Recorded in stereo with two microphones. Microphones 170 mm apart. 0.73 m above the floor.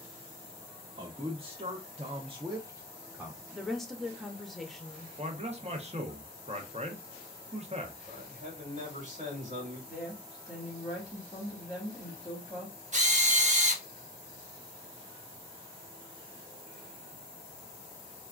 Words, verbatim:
A good start, Tom Swift. Come. The rest of their conversation. Why, bless my soul, cried Fred. Who's that? Heaven never sends on you. There, standing right in front of them in the towpath.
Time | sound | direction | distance
1.0 | a man speaking | 30° right (ahead or behind) | 1.0 m
3.5 | a woman speaking | centre (ahead or behind) | 0.6 m
5.2 | a man speaking | 40° right (ahead or behind) | 0.7 m
8.1 | a man speaking | 45° right (ahead or behind) | 1.6 m
9.9 | a woman speaking | 10° right (ahead or behind) | 1.2 m
12.9 | a drill | 45° right (ahead or behind) | 0.6 m